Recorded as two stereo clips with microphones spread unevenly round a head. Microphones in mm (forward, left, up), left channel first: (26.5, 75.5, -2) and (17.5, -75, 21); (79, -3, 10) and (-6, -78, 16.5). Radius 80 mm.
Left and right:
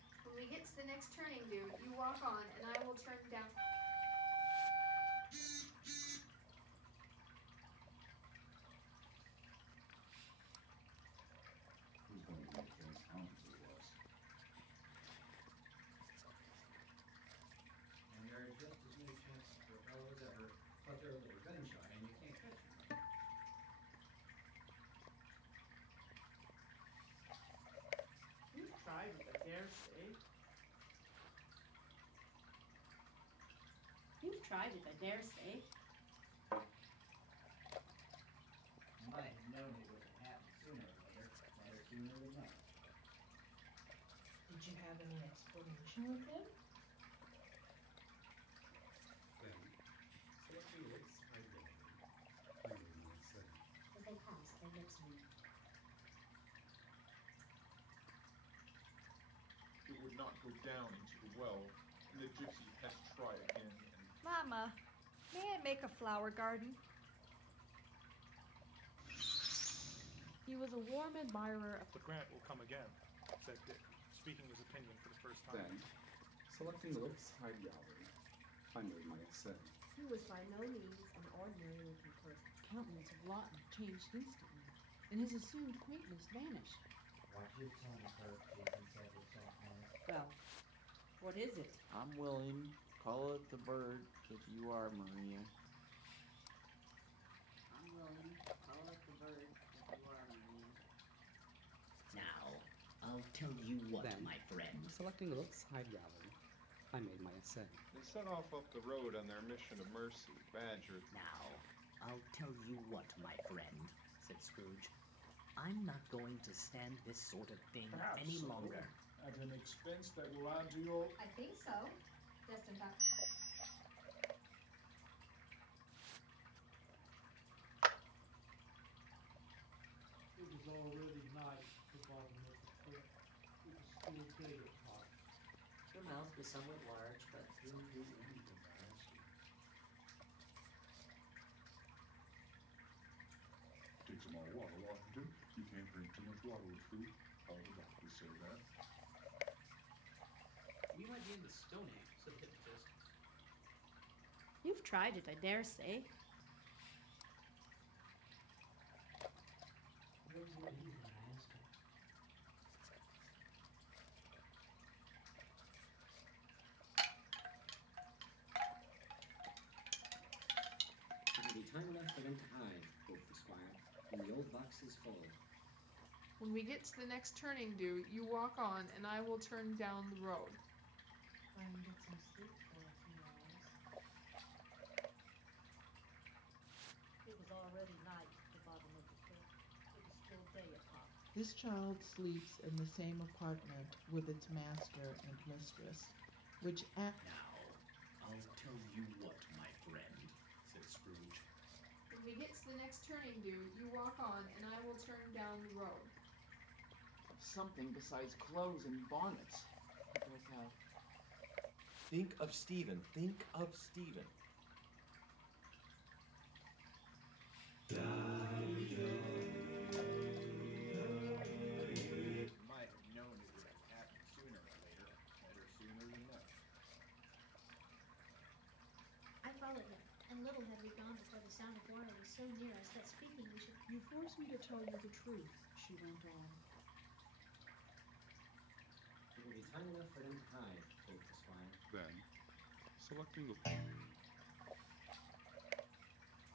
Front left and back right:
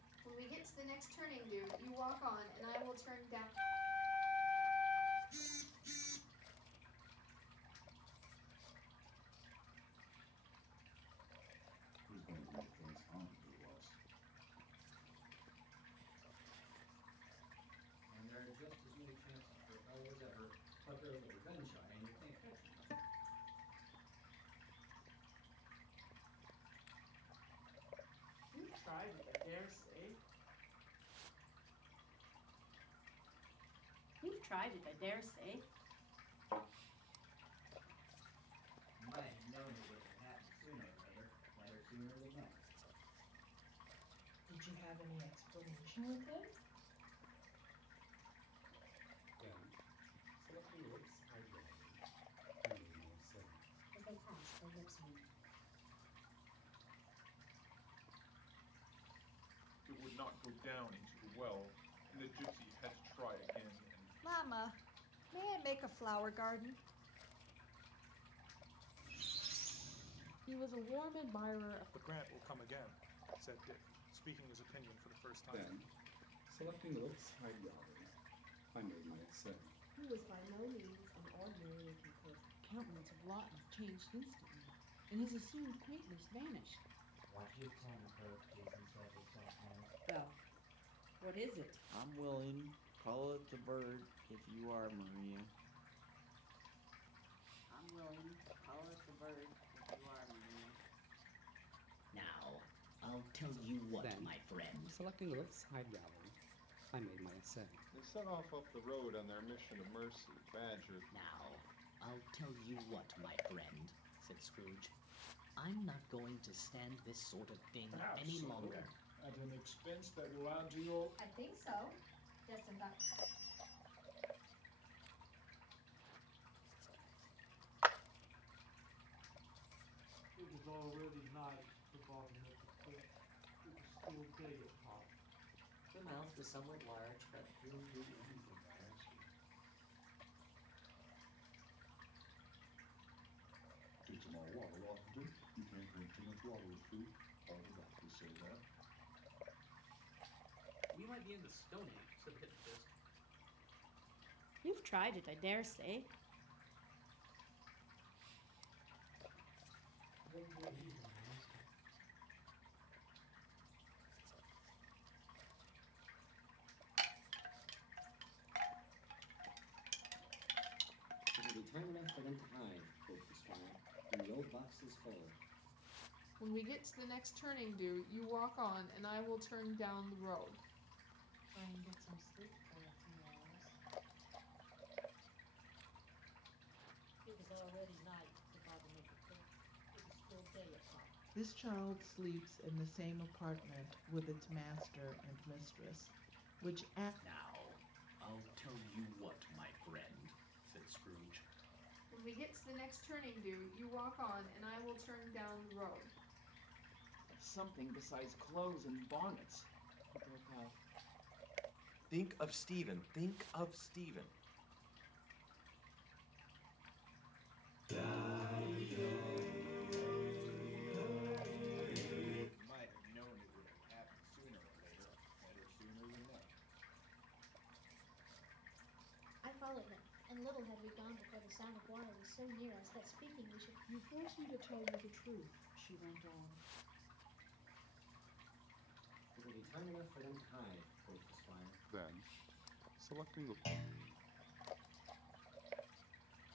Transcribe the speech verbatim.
When we get to the next turning, dude, you walk on, and I will turn down. Who's going to be the first hounds it was? And there are just as many chances for fellows that are out there that are gun shy and you can't catch them. You tried with a dare say. You've tried it, I dare say. You might have known it would have happened sooner or later, better sooner than never. Did you have any explanation with him? Well, seventy eggs are ready. Really more seven. As they pass, their lips meet. It would not go down into the well, and the gypsy has to try again and... Mama, may I make a flower garden? He was a warm admirer of... But Grant will come again, said Dick, speaking his opinion for the first time. Then, selecting the lakeside gallery, I made my essay. He was by no means an ordinary-looking person. The countenance of Lawton changed instantly, and his assumed quaintness vanished. Watch your tongue, Kirk, Jason said with softness. Well, what is it? I'm willing to call it the bird if you are, Maria. I'm willing to call it the bird if you are, Maria. Now, I'll tell you what, then, my friend. Selecting the lakeside gallery, I made my essay. They set off up the road on their mission of mercy, Badger. Now, I'll tell you what, my friend, said Scrooge. I'm not going to stand this sort of thing Perhaps any so. longer. At an expense that will add to your... I think so. Just in fact... It was already night at the bottom of the cliff. It was still day atop. The mouth was somewhat large, but... You'll do anything I ask you. Take some more water, Washington. You can't drink too much water with fruit. All the doctors say that. We might be in the Stone Age, said the hypnotist. You've tried it, I dare say. You'll do anything I ask you. It'll be time enough for them to hide, quoth the squire, when the old box is full. When we get to the next turning, do you walk on, and I will turn down the road. Try and get some sleep for a few hours. It was already night at the bottom of the cliff. It was still day atop. This child sleeps in the same apartment with its master and mistress, which... Now, I'll tell you what, my friend, said Scrooge. When we get to the next turning, do you walk on, and I will turn down the road. Of something besides clothes and bonnets, he broke out. Think of Stephen. Think of Stephen. You might have known it would have happened sooner or later. Better sooner than never. I followed him, and little had we gone before the sound of water was so near us that speaking we should... You force me to tell you the truth, she went on. It'll be time enough for them to hide, quoth the squire. Then, selecting the...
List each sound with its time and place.
0.2 s a woman speaking: 15° right, 5 m
3.6 s a flute: 55° right, 4.5 m
5.3 s a phone buzzing: 75° right, 1.6 m
12.1 s a man speaking: 15° right, 5 m
18.1 s a man speaking: 15° right, 6.5 m
22.9 s a guitar: 70° left, 0.6 m
28.5 s a woman speaking: 15° right, 3.5 m
34.2 s a woman speaking: 40° right, 2.5 m
36.5 s a thud: 10° right, 4 m
39.0 s a man speaking: 50° right, 5.5 m
44.5 s a woman speaking: 25° right, 4.5 m
49.4 s a man speaking: 90° left, 2.5 m
53.9 s a woman speaking: 20° right, 4.5 m
59.9 s a man speaking: 30° right, 1.8 m
64.2 s a woman speaking: 5° right, 1.0 m
69.0 s a squeak: 175° left, 0.7 m
70.5 s a woman speaking: 10° left, 1.1 m
71.9 s a man speaking: 10° right, 0.8 m
75.5 s a man speaking: 165° right, 1.3 m
80.0 s a woman speaking: 165° left, 1.1 m
82.6 s a woman speaking: 155° right, 0.9 m
87.3 s a man speaking: 10° right, 4.5 m
90.1 s a woman speaking: 145° right, 2 m
91.9 s a man speaking: 160° right, 0.6 m
97.7 s a man speaking: 55° right, 3 m
102.1 s a man speaking: 55° left, 1.3 m
104.0 s a man speaking: 145° right, 0.5 m
107.9 s a man speaking: straight ahead, 1.2 m
111.1 s a man speaking: 35° left, 0.7 m
117.9 s a man speaking: 25° left, 2.5 m
121.2 s a woman speaking: 20° right, 7 m
123.0 s a bell: straight ahead, 3.5 m
127.8 s a clap: 65° right, 0.6 m
130.4 s a man speaking: 65° right, 3.5 m
135.9 s a man speaking: 20° right, 3 m
137.6 s a man speaking: 40° right, 4.5 m
144.1 s a man speaking: straight ahead, 2 m
150.9 s a man speaking: 65° right, 3 m
154.6 s a woman speaking: 130° right, 0.6 m
160.3 s a man speaking: 10° right, 5 m
167.0 s a chime: 150° right, 0.9 m
171.4 s a man speaking: 90° left, 1.8 m
176.4 s a woman speaking: straight ahead, 1.2 m
181.5 s a woman speaking: 45° right, 4 m
187.2 s a man speaking: 15° left, 2.0 m
191.3 s a woman speaking: 120° left, 0.8 m
197.2 s a man speaking: 60° right, 1.8 m
202.1 s a woman speaking: 35° right, 2.5 m
207.3 s a woman speaking: 30° left, 1.3 m
212.1 s a man speaking: 40° right, 1.0 m
217.9 s singing: 55° right, 3.5 m
222.6 s a man speaking: 35° left, 2 m
229.4 s a woman speaking: 90° right, 2 m
233.9 s a woman speaking: 70° left, 1.2 m
239.4 s a man speaking: 25° right, 5.5 m
241.9 s a man speaking: 80° right, 0.5 m
243.7 s a clunk: 10° left, 3 m